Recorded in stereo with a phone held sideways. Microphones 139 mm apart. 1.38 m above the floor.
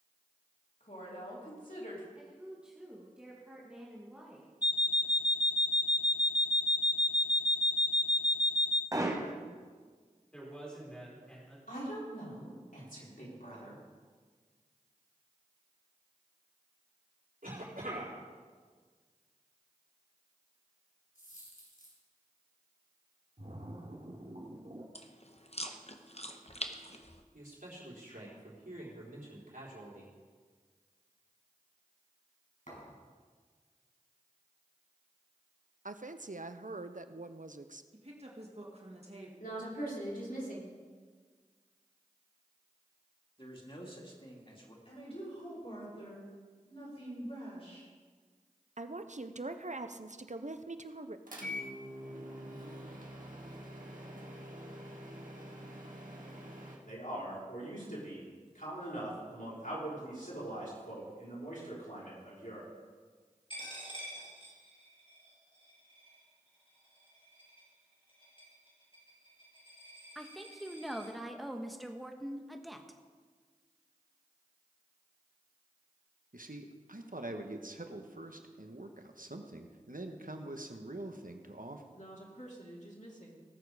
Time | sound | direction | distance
0.8 | a woman speaking | 70° left (ahead or behind) | 3 m
2.1 | a woman speaking | 5° right (ahead or behind) | 1.6 m
4.6 | an alarm clock | 30° left (ahead or behind) | 0.6 m
8.9 | hammering | 25° right (ahead or behind) | 1.9 m
10.3 | a man speaking | 5° left (ahead or behind) | 4.5 m
11.7 | a woman speaking | 85° left | 4.5 m
17.4 | a cough | 85° right | 4 m
21.1 | a dropped coin | 75° left (ahead or behind) | 5.5 m
23.4 | a splash | 65° right (ahead or behind) | 1.9 m
24.9 | chewing | 50° left (ahead or behind) | 0.8 m
27.3 | a man speaking | 85° right | 4.5 m
32.7 | a thud | 65° left (ahead or behind) | 5 m
35.9 | a woman speaking | 70° right (ahead or behind) | 0.7 m
37.9 | a woman speaking | 50° right (ahead or behind) | 2 m
39.4 | a woman speaking | 85° left | 3.5 m
43.4 | a man speaking | 40° left (ahead or behind) | 2.5 m
44.9 | a woman speaking | 45° left (ahead or behind) | 6 m
48.8 | a woman speaking | 60° right (ahead or behind) | 0.7 m
51.3 | a microwave | 75° right (ahead or behind) | 2 m
56.9 | a man speaking | 75° left (ahead or behind) | 5.5 m
63.5 | a dropped coin | 40° left (ahead or behind) | 5.5 m
70.2 | a woman speaking | centre (ahead or behind) | 1.1 m
76.3 | a man speaking | 80° right | 1.2 m
81.9 | a woman speaking | 60° left (ahead or behind) | 2.5 m